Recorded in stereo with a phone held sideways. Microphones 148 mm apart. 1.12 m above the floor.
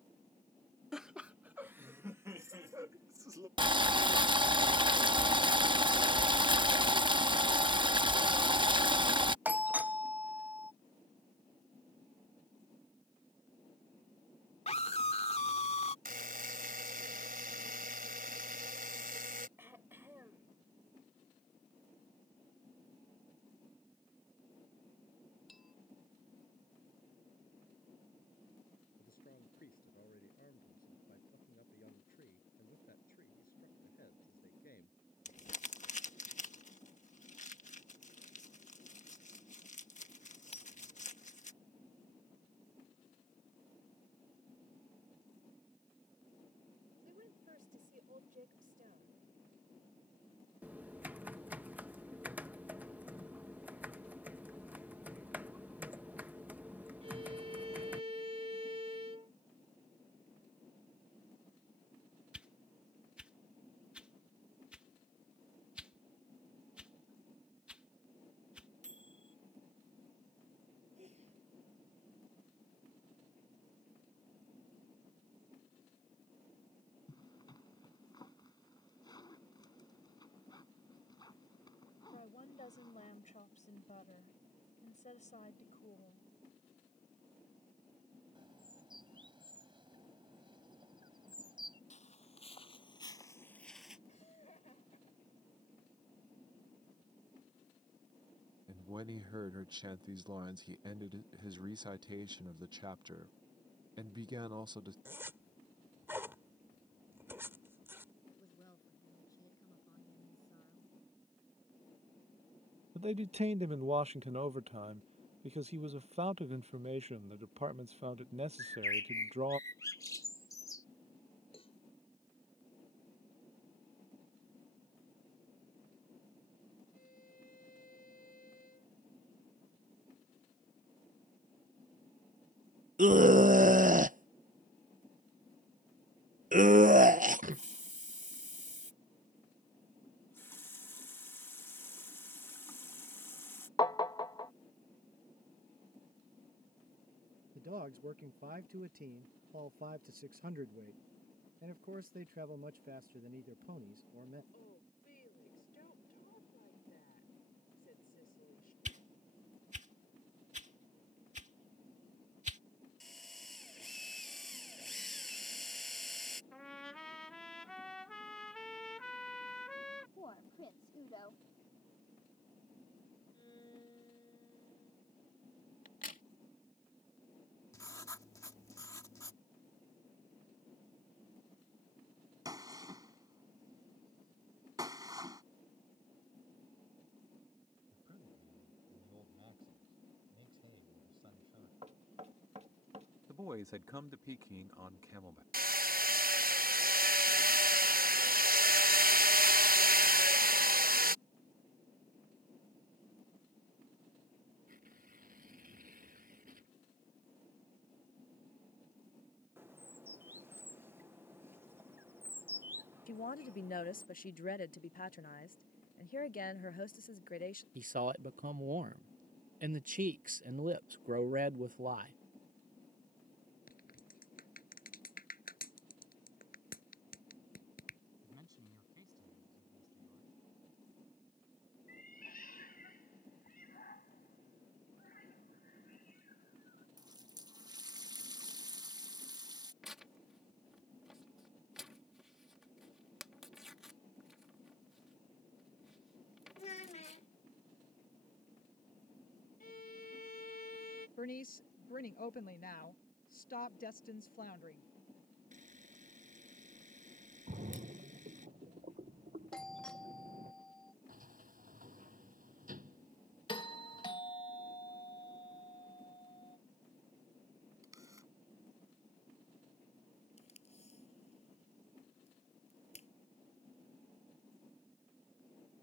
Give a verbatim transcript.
Dozen lamb chops in butter and set aside to cool. And when he heard her chant these lines, he ended his recitation of the chapter and began also to... They detained him in Washington overtime because he was a fount of information the departments found it necessary to draw. Ugh. Ugh. Dogs working five to a team haul five to six hundred weight, and of course they travel much faster than either ponies or men. Oh, Felix, don't talk like that, said Cicely. Poor Prince Udo. The boys had come to Peking on camelback. She wanted to be noticed, but she dreaded to be patronized. And here again, her hostess's gradation. He saw it become warm, and the cheeks and lips grow red with life. Bernice, grinning openly now, stopped Destin's floundering.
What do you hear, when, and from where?
0.9 s laughter: 5° right (ahead or behind); by 3.5 s 25° right (ahead or behind)
3.6 s boiling: 35° right (ahead or behind)
9.4 s a doorbell: 10° right (ahead or behind)
14.7 s a scream: 50° left (ahead or behind)
16.1 s a buzzer: 75° right (ahead or behind)
19.6 s throat clearing: 15° right (ahead or behind)
25.5 s a bell: centre (ahead or behind)
29.0 s a man speaking: 85° left
35.2 s crumpling: 55° left (ahead or behind)
40.5 s breaking glass: 45° left (ahead or behind)
47.0 s a woman speaking: 70° right (ahead or behind)
50.6 s typing on a keyboard: 10° right (ahead or behind)
57.0 s a violin: 40° right (ahead or behind)
62.3 s a whoosh: 5° right (ahead or behind)
68.8 s a microwave: 55° right (ahead or behind)
71.0 s a sneeze: 50° right (ahead or behind)
77.1 s a zipper: 30° left (ahead or behind)
82.1 s a woman speaking: 55° left (ahead or behind)
88.3 s a bird: 35° right (ahead or behind)
91.9 s footsteps: 55° left (ahead or behind); by 94.0 s 5° right (ahead or behind)
94.1 s laughter: 50° left (ahead or behind)
98.7 s a man speaking: 30° right (ahead or behind)
105.0 s a zipper: 15° right (ahead or behind)
108.3 s a woman speaking: 25° left (ahead or behind)
113.0 s a man speaking: 45° right (ahead or behind)
118.6 s a bird: 20° left (ahead or behind)
121.5 s a cowbell: 40° left (ahead or behind)
126.9 s a violin: 75° left (ahead or behind)
133.0 s a scream: 65° right (ahead or behind)
137.5 s a hiss: 60° right (ahead or behind)
140.0 s a running tap: 15° left (ahead or behind)
143.8 s tapping: 30° left (ahead or behind)
147.6 s a man speaking: 80° right
154.5 s a woman speaking: 80° left
158.8 s a whoosh: 55° right (ahead or behind)
163.0 s a drill: centre (ahead or behind)
166.5 s a trumpet: 5° left (ahead or behind)
170.2 s a woman speaking: 35° left (ahead or behind)
173.3 s a violin: 30° left (ahead or behind)
175.8 s a crack: 70° left (ahead or behind)
177.7 s writing: 20° left (ahead or behind)
182.4 s a gunshot: 25° right (ahead or behind)
187.9 s a man speaking: 35° right (ahead or behind)
191.8 s knocking: 50° right (ahead or behind)
193.3 s a man speaking: 20° right (ahead or behind)
195.5 s hammering: 85° right
204.7 s tearing paper: 70° right (ahead or behind)
209.6 s a bird: 15° right (ahead or behind)
213.1 s a woman speaking: 75° left (ahead or behind)
217.8 s a man speaking: 70° right (ahead or behind)
223.7 s a crack: 80° left
228.2 s a man speaking: 25° right (ahead or behind)
231.9 s a cat meowing: 85° left
237.0 s a running tap: 25° right (ahead or behind)
239.8 s tearing paper: 5° right (ahead or behind)
246.6 s a child speaking: 50° left (ahead or behind)
249.6 s a violin: 85° left
251.2 s a woman speaking: 75° left (ahead or behind)
255.5 s a camera shutter: 60° right (ahead or behind)
257.5 s a splash: 65° right (ahead or behind)
259.5 s a doorbell: 5° left (ahead or behind)
261.1 s a sliding door: 70° right (ahead or behind)
263.5 s a doorbell: 35° left (ahead or behind)
267.8 s a camera shutter: 20° right (ahead or behind)
270.4 s tape being pulled: 50° left (ahead or behind)